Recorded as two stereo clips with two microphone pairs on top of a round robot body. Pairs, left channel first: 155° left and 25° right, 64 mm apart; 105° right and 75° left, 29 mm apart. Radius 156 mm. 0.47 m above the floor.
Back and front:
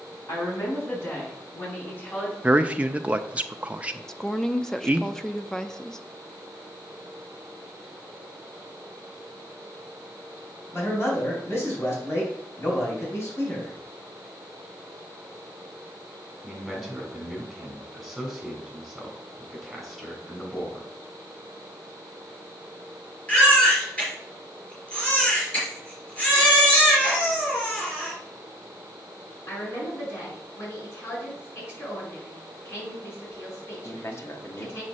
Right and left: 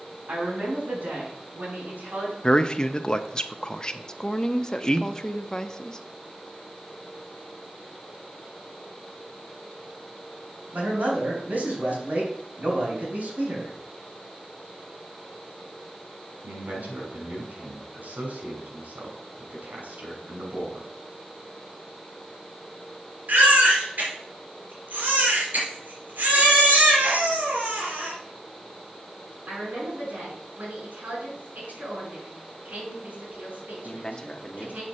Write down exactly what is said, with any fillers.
I remember the day when the intelligence... Very few neglect this precaution. Scorning such Eight. paltry devices. But her mother, Missus Westlake, nobody could be sweeter. The inventor of the new king associated himself with the caster and the boar. I remember the day when the intelligence extraordinary came to visit your speech. The inventor of the new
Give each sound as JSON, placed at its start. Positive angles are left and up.
{"t": 0.3, "sound": "a woman speaking", "azimuth_deg": 110, "distance_m": 4.5}
{"t": 2.4, "sound": "a man speaking", "azimuth_deg": -75, "distance_m": 0.7}
{"t": 4.1, "sound": "a woman speaking", "azimuth_deg": -130, "distance_m": 0.7}
{"t": 10.7, "sound": "a man speaking", "azimuth_deg": 105, "distance_m": 4.0}
{"t": 16.4, "sound": "a man speaking", "azimuth_deg": 65, "distance_m": 3.5}
{"t": 23.3, "sound": "a baby crying", "azimuth_deg": 80, "distance_m": 3.5}
{"t": 29.5, "sound": "a woman speaking", "azimuth_deg": 100, "distance_m": 5.5}
{"t": 33.8, "sound": "a man speaking", "azimuth_deg": -165, "distance_m": 1.6}